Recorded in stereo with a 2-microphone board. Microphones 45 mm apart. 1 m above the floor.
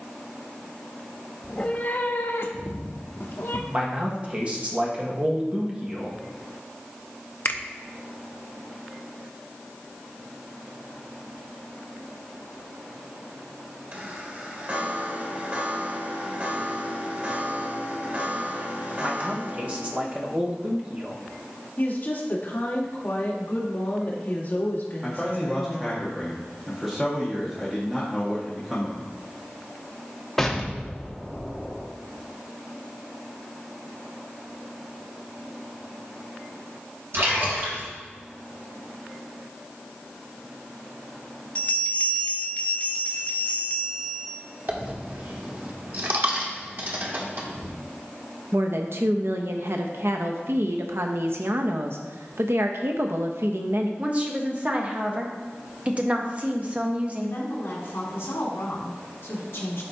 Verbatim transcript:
My mouth tastes like an old boot heel. My mouth tastes like an old boot heel. He is just the kind, quiet, good Lon that he has always been. I finally lost track of Ring, and for several years I did not know what had become of him. More than two million head of cattle feed upon these llanos, but they are capable of feeding many. Once she was inside, however, it did not seem so amusing. Then the lad thought this all wrong, so he changed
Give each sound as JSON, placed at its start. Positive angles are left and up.
{"t": 1.4, "sound": "a cat meowing", "side_deg": 25, "distance_m": 0.6}
{"t": 3.7, "sound": "a man speaking", "side_deg": -30, "distance_m": 1.5}
{"t": 7.5, "sound": "a finger snap", "side_deg": 45, "distance_m": 0.6}
{"t": 13.9, "sound": "a chime", "side_deg": -40, "distance_m": 1.8}
{"t": 19.0, "sound": "a man speaking", "side_deg": -35, "distance_m": 1.2}
{"t": 21.8, "sound": "a woman speaking", "side_deg": 40, "distance_m": 2.5}
{"t": 25.0, "sound": "a man speaking", "side_deg": -10, "distance_m": 1.2}
{"t": 30.4, "sound": "an explosion", "side_deg": 5, "distance_m": 1.0}
{"t": 37.1, "sound": "a splash", "side_deg": -65, "distance_m": 3.5}
{"t": 41.5, "sound": "a bell", "side_deg": 35, "distance_m": 0.9}
{"t": 44.7, "sound": "a dropped coin", "side_deg": -50, "distance_m": 1.3}
{"t": 48.5, "sound": "a woman speaking", "side_deg": -65, "distance_m": 0.6}
{"t": 54.0, "sound": "a woman speaking", "side_deg": -30, "distance_m": 1.1}
{"t": 57.3, "sound": "a woman speaking", "side_deg": 80, "distance_m": 2.0}